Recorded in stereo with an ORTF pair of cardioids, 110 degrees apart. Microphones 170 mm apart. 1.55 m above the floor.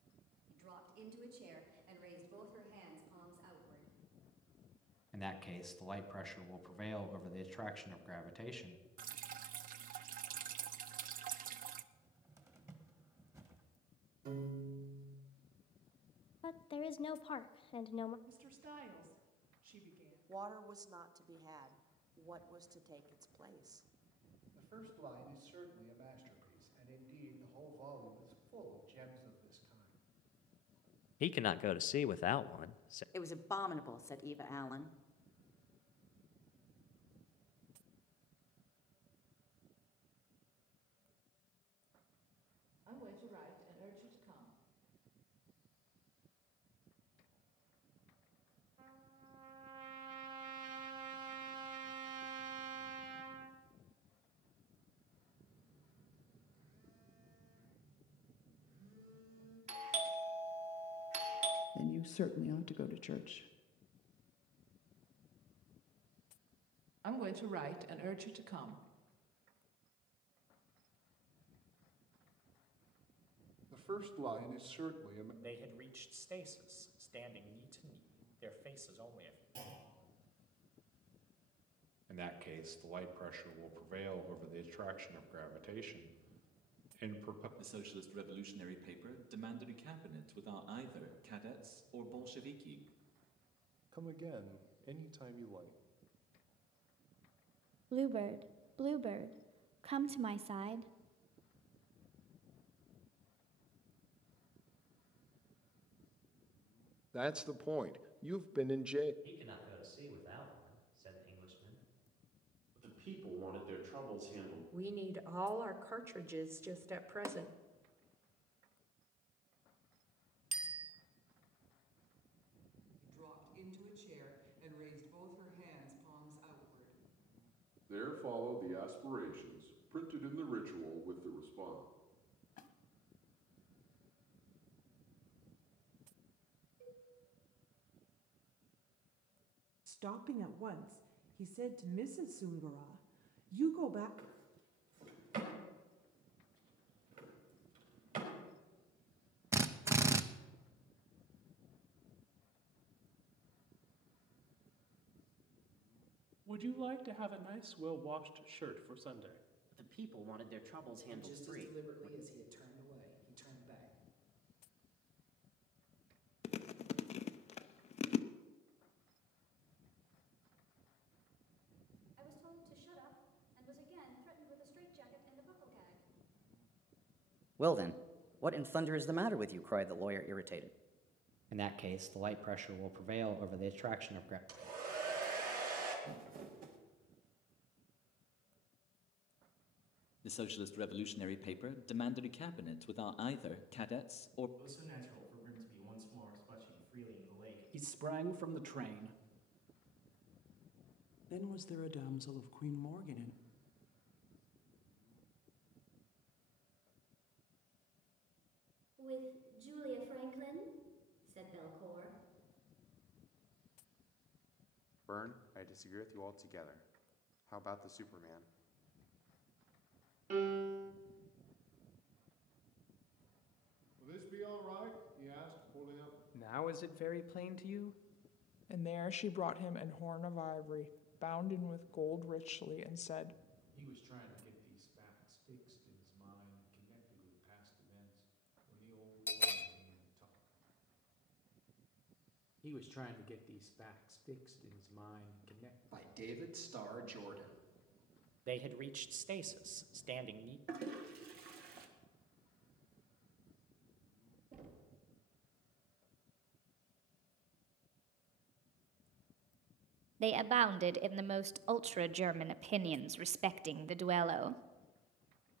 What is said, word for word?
Dropped into a chair and raised both her hands, palms outward. In that case, the light pressure will prevail over the attraction of gravitation. But there is no park and no... Mister Stiles, she began. Water was not to be had. What was to take its place? The first line is certainly a masterpiece, and indeed the whole volume is full of gems of this kind. He cannot go to sea without one. So it was abominable, said Eva Allen. I'm going to write and urge you to come. Then you certainly ought to go to church. I'm going to write and urge you to come. The first line is certainly a... They had reached stasis, standing knee to knee, their faces only a few. In that case, the light pressure will prevail over the attraction of gravitation. In perp- the Socialist Revolutionary paper demanded a cabinet without either cadets or Bolsheviki. Come again, anytime you like. Bluebird, Bluebird, come to my side. That's the point. You've been in jail. He cannot go to sea without one, said the Englishman. The people wanted their troubles handled. We need all our cartridges just at present. He dropped into a chair and raised both her hands, palms outward. There followed the aspirations, printed in the ritual with the response. Stopping at once, he said to Missus Sungura, "You go back." Would you like to have a nice, well-washed shirt for Sunday? The people wanted their troubles handled just free. Just as deliberately as he had turned away, he turned back. Well then, what in thunder is the matter with you? Cried the lawyer, irritated. In that case, the light pressure will prevail over the attraction of gravity. The Socialist Revolutionary paper demanded a cabinet without either cadets or... It was so natural for Britain to be once more splashing freely in the lake. He sprang from the train. Then was there a damsel of Queen Morgan in... With Julia Franklin, said Belcour. Byrne, I disagree with you altogether. How about the Superman? Will this be all right? He asked, holding up. Now is it very plain to you? And there she brought him an horn of ivory, bound in with gold richly, and said, he was trying to get these facts fixed in his mind, connected with past events, when the old war came to talk. He was trying to get these facts fixed in his mind, connected. By David Starr Jordan. They had reached stasis, standing neat. They abounded in the most ultra-German opinions respecting the duello.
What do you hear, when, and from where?
0.5 s a woman speaking: 65° right, 2.5 m; by 3.9 s 75° right, 5.5 m
5.1 s a man speaking: straight ahead, 1.4 m
9.0 s dripping: 55° right, 0.7 m
11.9 s a cupboard door: 20° right, 1.8 m
14.2 s a piano: 60° right, 5 m
16.4 s a woman speaking: 30° left, 0.7 m
18.3 s a woman speaking: 60° right, 3 m
20.3 s a woman speaking: 20° right, 1.1 m
24.6 s a man speaking: 50° right, 4 m
31.2 s a man speaking: 55° left, 0.6 m
33.1 s a woman speaking: 15° left, 1.0 m
42.9 s a woman speaking: 40° right, 2.5 m
48.8 s a trumpet: 50° right, 4.5 m
55.3 s a phone buzzing: 55° right, 3.5 m
59.7 s a doorbell: 45° right, 2 m
61.8 s a woman speaking: 50° left, 0.6 m
67.0 s a woman speaking: 70° right, 1.6 m
73.7 s a man speaking: 30° right, 1.7 m
75.4 s a man speaking: 15° right, 1.6 m
79.5 s a clunk: 70° right, 5.5 m
82.1 s a man speaking: 55° right, 1.7 m
87.6 s a man speaking: 65° right, 2 m
93.9 s a man speaking: 25° right, 1.2 m
97.9 s a woman speaking: 35° right, 0.7 m
107.1 s a man speaking: 5° right, 0.7 m
109.2 s a man speaking: 50° right, 4 m
112.8 s a man speaking: 45° right, 3 m
114.7 s a woman speaking: 15° right, 1.4 m
117.2 s tapping: 20° right, 1.0 m
120.5 s a bicycle bell: 45° right, 2.5 m
123.0 s a woman speaking: 45° right, 5.5 m
127.9 s a man speaking: 55° right, 3 m
132.6 s a splash: 50° left, 1.3 m
136.8 s a cowbell: 60° right, 3.5 m
139.9 s a woman speaking: 60° right, 0.7 m
144.2 s a drawer: 55° right, 4.5 m
149.5 s a drill: 15° right, 0.8 m
156.5 s a woman speaking: 35° right, 1.4 m
159.7 s a man speaking: 60° right, 1.5 m
161.1 s a man speaking: 55° right, 5 m
166.4 s chewing: 40° left, 0.6 m
172.2 s a woman speaking: 65° right, 4.5 m
177.6 s a man speaking: 15° right, 0.7 m
181.5 s a man speaking: 50° right, 0.8 m
184.5 s a hair dryer: 65° right, 4.5 m
186.1 s crumpling: 65° right, 2.0 m
190.2 s a man speaking: 40° left, 0.8 m
194.6 s a man speaking: 60° right, 6 m
197.7 s a man speaking: 55° right, 1.4 m
201.3 s a woman speaking: 55° left, 1.0 m
209.0 s a woman speaking: 45° right, 5.5 m
215.1 s a man speaking: 20° left, 0.9 m
220.3 s a piano: 45° right, 3 m
224.0 s a man speaking: 60° right, 2.5 m
226.3 s a man speaking: 60° left, 0.9 m
228.7 s a woman speaking: 40° left, 0.6 m
233.8 s a man speaking: 45° right, 3.5 m
239.3 s a bell: 10° left, 0.8 m
242.6 s a man speaking: straight ahead, 1.1 m
245.9 s a man speaking: 65° right, 3 m
248.5 s a man speaking: 50° right, 1.0 m
250.7 s a toilet flushing: 70° right, 1.9 m
254.5 s knocking: 50° right, 2.5 m
260.2 s a woman speaking: 40° right, 0.6 m